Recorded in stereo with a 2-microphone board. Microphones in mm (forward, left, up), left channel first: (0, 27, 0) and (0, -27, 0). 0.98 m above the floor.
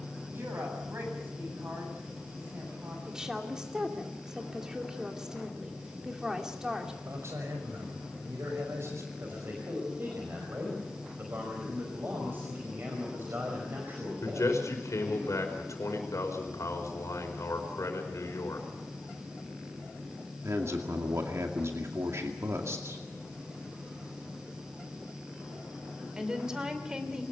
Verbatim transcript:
"It shall be so then," said Petruchio obstinately. "Before I start—" Thoughts I had none. Neither had I suspected they could think in that way. The farmer who lived long seeking the animal who died of natural death. Congested Camelback for twenty thousand pounds lying our credit New York. Depends upon what happens before she busts. And in time came the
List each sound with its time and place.
0.3 s a woman speaking: 50° right (ahead or behind), 8 m
3.1 s a woman speaking: 15° right (ahead or behind), 2.5 m
7.0 s a man speaking: 60° right (ahead or behind), 6.5 m
9.2 s a man speaking: 40° right (ahead or behind), 5 m
14.2 s a man speaking: 75° left (ahead or behind), 5 m
20.4 s a man speaking: 60° right (ahead or behind), 2 m
26.1 s a woman speaking: 15° right (ahead or behind), 3 m